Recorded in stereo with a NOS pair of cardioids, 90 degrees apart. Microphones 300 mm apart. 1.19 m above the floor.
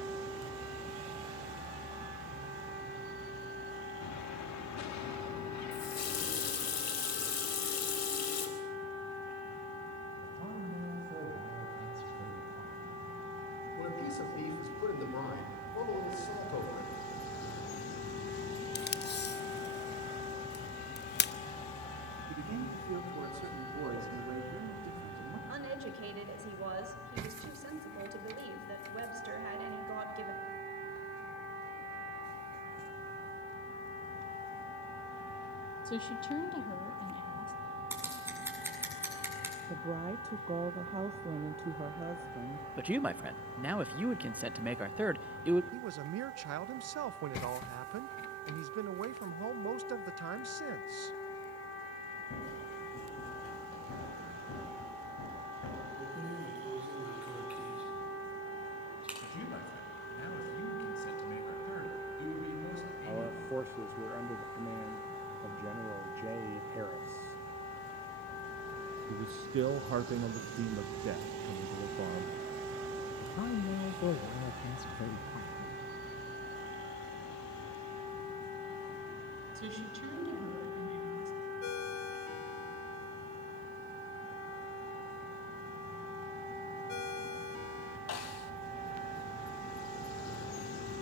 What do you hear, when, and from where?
4.0 s an explosion: 65° left, 2.0 m
5.7 s a running tap: 60° left, 4 m
10.2 s a man speaking: 20° right, 6 m
13.8 s a man speaking: 65° left, 5.5 m
18.8 s tape being pulled: 35° left, 1.0 m
22.3 s a man speaking: 60° right, 3.5 m
25.5 s a woman speaking: 45° right, 4.5 m
35.9 s a woman speaking: 15° left, 2 m
37.9 s scissors: 5° right, 7 m
39.7 s a woman speaking: 20° right, 0.7 m
42.8 s a man speaking: 5° right, 0.5 m
45.7 s a man speaking: 55° right, 0.5 m
52.3 s a rattle: 50° left, 9.5 m
56.0 s keys jangling: 5° right, 9 m
59.2 s a man speaking: 40° left, 6 m
63.0 s a man speaking: 10° right, 0.5 m
69.1 s a man speaking: 45° right, 0.6 m
73.2 s a man speaking: 50° left, 0.9 m
79.5 s a woman speaking: 45° right, 7 m
81.6 s a ringtone: 65° left, 0.9 m
88.1 s a snare drum: 55° left, 1.4 m